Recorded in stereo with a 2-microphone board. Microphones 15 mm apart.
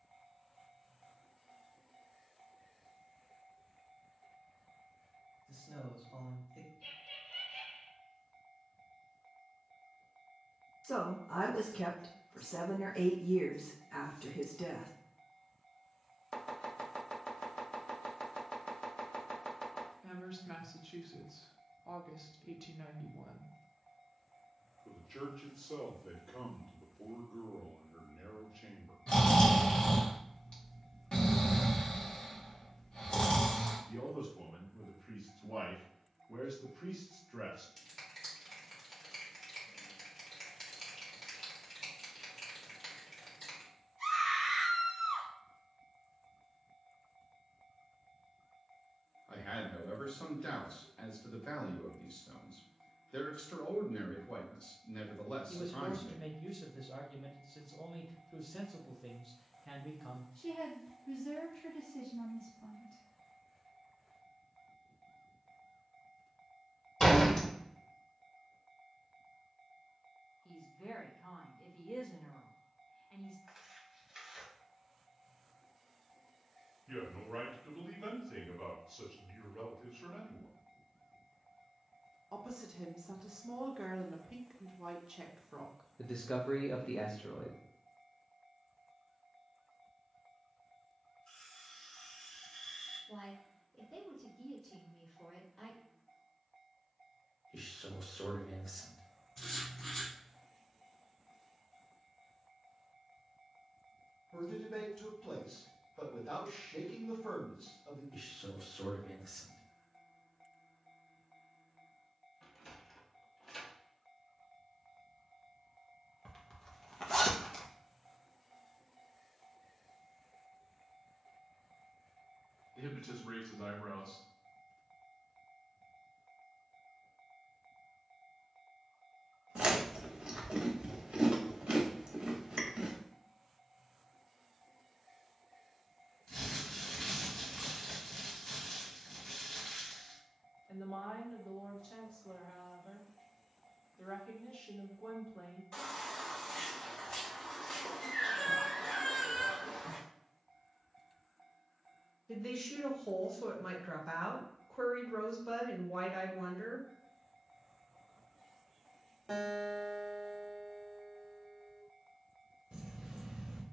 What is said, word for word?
The snow is falling thick. So I was kept for seven or eight years after his death. Amherst, Massachusetts, August eighteen ninety-one. For the church itself had come to the poor girl in her narrow chamber. The oldest woman, or the priest's wife, wears the priest's dress. I had, however, some doubts as to the value of these stones. Their extraordinary whiteness nevertheless surprised me. He was forced to make use of this argument, since only through sensible things can we come. She had reserved her decision on this point. He's very kind, if he is an earl. And he's... You have no right to believe anything about such near relatives from anyone. Opposite him sat a small girl in a pink and white checked frock. The discovery of the asteroid. Why, if they were to guillotine me for it, I... You're so sort of innocent. Further debate took place, but without shaking the firmness of the... You're so sort of innocent. The hypnotist raised his eyebrows. In the mind of the Lord Chancellor, however, the recognition of Gwynplaine Did they shoot a hole so it might drop out? Queried Rosebud in wide-eyed wonder.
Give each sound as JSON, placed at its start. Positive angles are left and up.
{"t": 5.5, "sound": "a man speaking", "side_deg": 25, "distance_m": 1.6}
{"t": 6.8, "sound": "laughter", "side_deg": 40, "distance_m": 1.8}
{"t": 10.8, "sound": "a woman speaking", "side_deg": 65, "distance_m": 0.6}
{"t": 16.3, "sound": "chopping", "side_deg": 80, "distance_m": 0.5}
{"t": 20.0, "sound": "a woman speaking", "side_deg": -15, "distance_m": 0.6}
{"t": 24.9, "sound": "a man speaking", "side_deg": 25, "distance_m": 1.3}
{"t": 29.1, "sound": "snoring", "side_deg": 80, "distance_m": 0.9}
{"t": 33.9, "sound": "a man speaking", "side_deg": 15, "distance_m": 1.1}
{"t": 37.8, "sound": "a finger snap", "side_deg": 10, "distance_m": 1.4}
{"t": 44.0, "sound": "a scream", "side_deg": -10, "distance_m": 1.5}
{"t": 49.3, "sound": "a man speaking", "side_deg": 70, "distance_m": 0.9}
{"t": 55.5, "sound": "a man speaking", "side_deg": 10, "distance_m": 0.8}
{"t": 60.4, "sound": "a woman speaking", "side_deg": 45, "distance_m": 1.5}
{"t": 67.0, "sound": "a door slam", "side_deg": 40, "distance_m": 1.8}
{"t": 70.5, "sound": "a woman speaking", "side_deg": 40, "distance_m": 0.7}
{"t": 73.5, "sound": "tearing paper", "side_deg": -30, "distance_m": 1.1}
{"t": 76.9, "sound": "a man speaking", "side_deg": -15, "distance_m": 1.0}
{"t": 82.3, "sound": "a woman speaking", "side_deg": -40, "distance_m": 0.6}
{"t": 86.0, "sound": "a man speaking", "side_deg": 55, "distance_m": 0.5}
{"t": 91.3, "sound": "cutlery clinking", "side_deg": 60, "distance_m": 1.2}
{"t": 93.1, "sound": "a woman speaking", "side_deg": 15, "distance_m": 1.7}
{"t": 97.5, "sound": "a man speaking", "side_deg": 10, "distance_m": 1.0}
{"t": 99.4, "sound": "writing", "side_deg": 20, "distance_m": 1.4}
{"t": 104.3, "sound": "a man speaking", "side_deg": 35, "distance_m": 1.9}
{"t": 108.1, "sound": "a man speaking", "side_deg": 10, "distance_m": 1.7}
{"t": 112.4, "sound": "a sliding door", "side_deg": 15, "distance_m": 0.5}
{"t": 116.2, "sound": "a zipper", "side_deg": 40, "distance_m": 0.6}
{"t": 122.8, "sound": "a man speaking", "side_deg": 45, "distance_m": 1.0}
{"t": 129.6, "sound": "chewing", "side_deg": -75, "distance_m": 0.6}
{"t": 136.3, "sound": "crumpling", "side_deg": 35, "distance_m": 1.9}
{"t": 140.7, "sound": "a woman speaking", "side_deg": 65, "distance_m": 1.2}
{"t": 145.7, "sound": "a baby crying", "side_deg": 45, "distance_m": 1.4}
{"t": 152.3, "sound": "a woman speaking", "side_deg": 25, "distance_m": 0.9}
{"t": 159.3, "sound": "a guitar", "side_deg": 5, "distance_m": 0.8}
{"t": 162.7, "sound": "keys jangling", "side_deg": -85, "distance_m": 0.6}